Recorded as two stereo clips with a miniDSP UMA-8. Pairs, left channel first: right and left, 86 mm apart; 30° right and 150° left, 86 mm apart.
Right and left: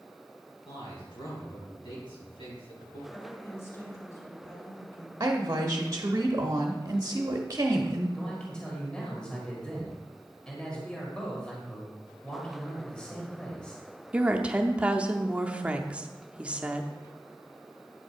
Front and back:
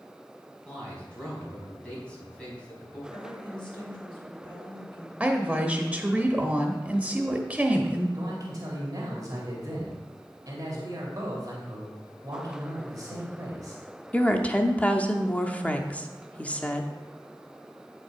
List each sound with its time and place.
0.7 s a man speaking: 105° right, 4 m
3.1 s a woman speaking: 35° right, 3 m
5.2 s a woman speaking: 85° left, 0.8 m
8.2 s a man speaking: 170° right, 2 m
14.1 s a woman speaking: 25° left, 0.7 m